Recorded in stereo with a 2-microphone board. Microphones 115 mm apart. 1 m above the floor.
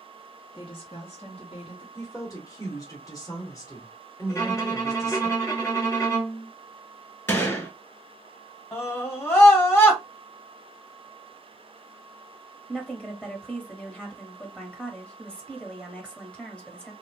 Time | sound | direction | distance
0.5 | a woman speaking | 35° left (ahead or behind) | 0.8 m
1.9 | a woman speaking | 30° left (ahead or behind) | 1.1 m
4.3 | a violin | 25° left (ahead or behind) | 1.1 m
7.3 | a gunshot | 25° left (ahead or behind) | 2 m
8.7 | a scream | 20° left (ahead or behind) | 1.4 m
12.7 | a woman speaking | 10° left (ahead or behind) | 1.0 m